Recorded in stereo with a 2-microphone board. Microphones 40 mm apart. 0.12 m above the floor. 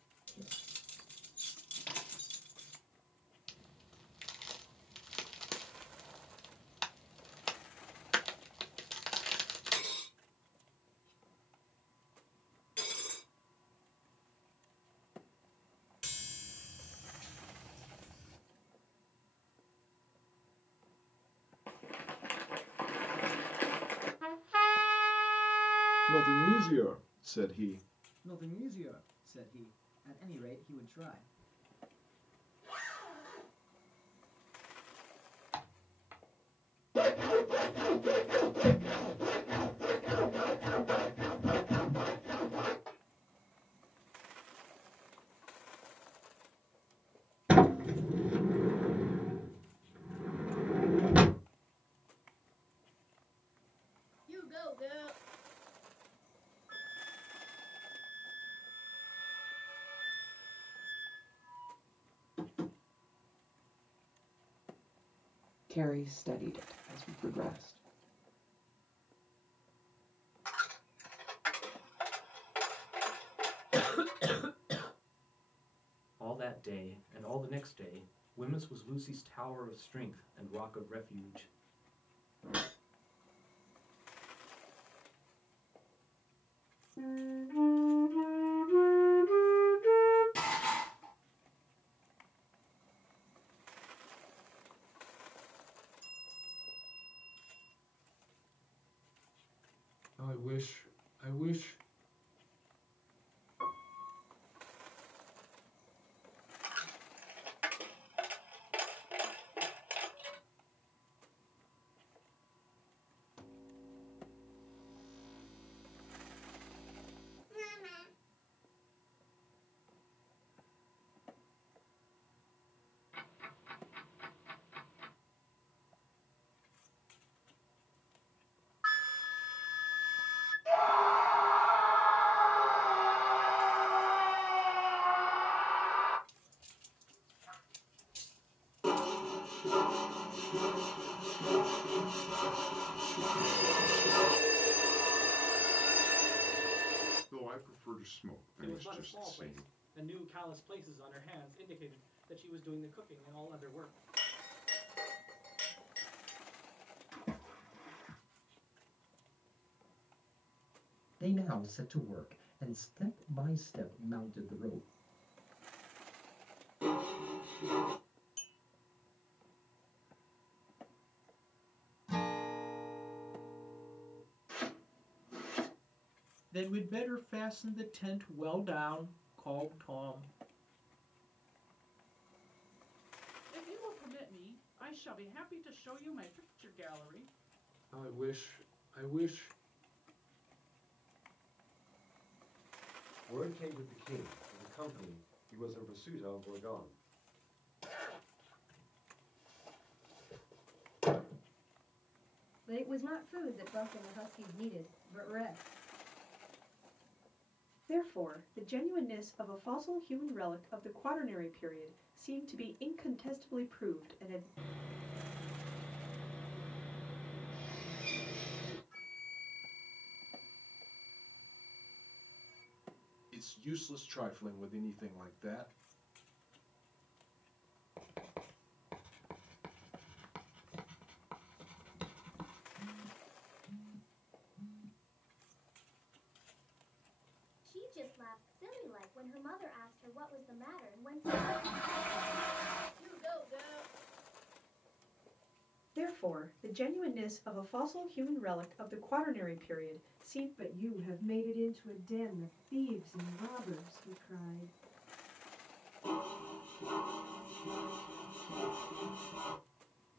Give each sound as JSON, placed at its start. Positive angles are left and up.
{"t": 0.3, "sound": "keys jangling", "side_deg": 40, "distance_m": 1.4}
{"t": 1.8, "sound": "crushing", "side_deg": 40, "distance_m": 3.0}
{"t": 3.5, "sound": "a crack", "side_deg": 10, "distance_m": 0.6}
{"t": 9.7, "sound": "cutlery clinking", "side_deg": 40, "distance_m": 1.7}
{"t": 16.0, "sound": "a chime", "side_deg": 5, "distance_m": 1.7}
{"t": 21.7, "sound": "a rattle", "side_deg": 50, "distance_m": 0.7}
{"t": 24.2, "sound": "a trumpet", "side_deg": -30, "distance_m": 0.8}
{"t": 26.1, "sound": "a man speaking", "side_deg": 5, "distance_m": 1.1}
{"t": 28.2, "sound": "a man speaking", "side_deg": 15, "distance_m": 1.9}
{"t": 31.4, "sound": "a zipper", "side_deg": 30, "distance_m": 1.9}
{"t": 35.5, "sound": "typing on a keyboard", "side_deg": -65, "distance_m": 0.6}
{"t": 37.0, "sound": "scissors", "side_deg": 20, "distance_m": 1.5}
{"t": 42.9, "sound": "a snare drum", "side_deg": 20, "distance_m": 3.0}
{"t": 47.5, "sound": "a sliding door", "side_deg": -35, "distance_m": 0.8}
{"t": 54.3, "sound": "a child speaking", "side_deg": 10, "distance_m": 1.2}
{"t": 56.7, "sound": "a flute", "side_deg": -70, "distance_m": 0.8}
{"t": 62.4, "sound": "tapping", "side_deg": 15, "distance_m": 1.8}
{"t": 65.7, "sound": "a woman speaking", "side_deg": 5, "distance_m": 3.0}
{"t": 70.5, "sound": "a dropped coin", "side_deg": 35, "distance_m": 2.0}
{"t": 73.7, "sound": "a cough", "side_deg": 30, "distance_m": 1.3}
{"t": 76.2, "sound": "a man speaking", "side_deg": 20, "distance_m": 1.4}
{"t": 82.4, "sound": "a whoosh", "side_deg": -35, "distance_m": 0.8}
{"t": 87.0, "sound": "a flute", "side_deg": 55, "distance_m": 1.1}
{"t": 90.3, "sound": "dishes clattering", "side_deg": 25, "distance_m": 1.8}
{"t": 96.0, "sound": "a bell", "side_deg": 30, "distance_m": 2.5}
{"t": 100.2, "sound": "a man speaking", "side_deg": 40, "distance_m": 2.5}
{"t": 103.6, "sound": "a piano", "side_deg": 20, "distance_m": 1.6}
{"t": 106.6, "sound": "a dropped coin", "side_deg": -50, "distance_m": 0.6}
{"t": 113.4, "sound": "a microwave", "side_deg": 20, "distance_m": 2.5}
{"t": 117.5, "sound": "a child speaking", "side_deg": 5, "distance_m": 0.6}
{"t": 123.1, "sound": "ticking", "side_deg": 45, "distance_m": 1.0}
{"t": 128.8, "sound": "a flute", "side_deg": -15, "distance_m": 0.9}
{"t": 130.7, "sound": "a scream", "side_deg": 10, "distance_m": 3.5}
{"t": 136.3, "sound": "a rattle", "side_deg": 20, "distance_m": 3.0}
{"t": 138.8, "sound": "dishes clattering", "side_deg": 10, "distance_m": 0.8}
{"t": 143.4, "sound": "a bell", "side_deg": -60, "distance_m": 0.9}
{"t": 147.3, "sound": "a man speaking", "side_deg": 0, "distance_m": 1.1}
{"t": 148.6, "sound": "a man speaking", "side_deg": -35, "distance_m": 1.2}
{"t": 154.2, "sound": "a clink", "side_deg": 40, "distance_m": 1.6}
{"t": 157.1, "sound": "a splash", "side_deg": 5, "distance_m": 3.0}
{"t": 161.2, "sound": "a man speaking", "side_deg": 25, "distance_m": 1.5}
{"t": 166.8, "sound": "dishes clattering", "side_deg": -40, "distance_m": 1.3}
{"t": 168.4, "sound": "a clink", "side_deg": 5, "distance_m": 2.0}
{"t": 172.1, "sound": "a guitar", "side_deg": -5, "distance_m": 1.7}
{"t": 174.5, "sound": "chopping", "side_deg": 25, "distance_m": 2.5}
{"t": 176.5, "sound": "a man speaking", "side_deg": -15, "distance_m": 1.0}
{"t": 183.5, "sound": "a woman speaking", "side_deg": 25, "distance_m": 1.2}
{"t": 187.9, "sound": "a man speaking", "side_deg": -30, "distance_m": 1.3}
{"t": 193.3, "sound": "a man speaking", "side_deg": 0, "distance_m": 2.0}
{"t": 197.8, "sound": "a zipper", "side_deg": 20, "distance_m": 3.0}
{"t": 202.7, "sound": "a woman speaking", "side_deg": 5, "distance_m": 1.7}
{"t": 207.9, "sound": "a woman speaking", "side_deg": 20, "distance_m": 2.0}
{"t": 214.6, "sound": "sawing", "side_deg": 30, "distance_m": 0.6}
{"t": 218.9, "sound": "a flute", "side_deg": 20, "distance_m": 1.4}
{"t": 223.3, "sound": "a man speaking", "side_deg": -15, "distance_m": 1.1}
{"t": 228.0, "sound": "writing", "side_deg": -35, "distance_m": 0.8}
{"t": 232.8, "sound": "a phone buzzing", "side_deg": 15, "distance_m": 1.9}
{"t": 237.7, "sound": "a woman speaking", "side_deg": 10, "distance_m": 1.7}
{"t": 241.2, "sound": "a toilet flushing", "side_deg": 45, "distance_m": 2.5}
{"t": 243.0, "sound": "a child speaking", "side_deg": 30, "distance_m": 1.3}
{"t": 246.0, "sound": "a woman speaking", "side_deg": 15, "distance_m": 2.0}
{"t": 250.6, "sound": "a woman speaking", "side_deg": 5, "distance_m": 1.7}
{"t": 256.0, "sound": "dishes clattering", "side_deg": 50, "distance_m": 2.0}